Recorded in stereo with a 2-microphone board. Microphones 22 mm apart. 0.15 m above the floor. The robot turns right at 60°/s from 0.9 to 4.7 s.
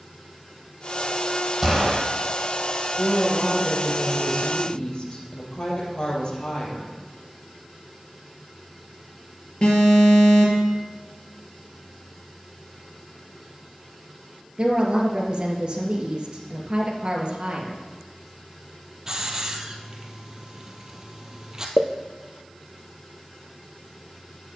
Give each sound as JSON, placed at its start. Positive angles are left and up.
{"t": 1.6, "sound": "a gunshot", "azimuth_deg": -10, "distance_m": 2.0}
{"t": 3.0, "sound": "a woman speaking", "azimuth_deg": 40, "distance_m": 4.5}
{"t": 9.6, "sound": "an alarm", "side_deg": 50, "distance_m": 3.5}
{"t": 14.6, "sound": "a woman speaking", "side_deg": -35, "distance_m": 2.5}
{"t": 19.1, "sound": "a hiss", "side_deg": -20, "distance_m": 1.4}
{"t": 21.8, "sound": "a pop", "side_deg": 15, "distance_m": 0.9}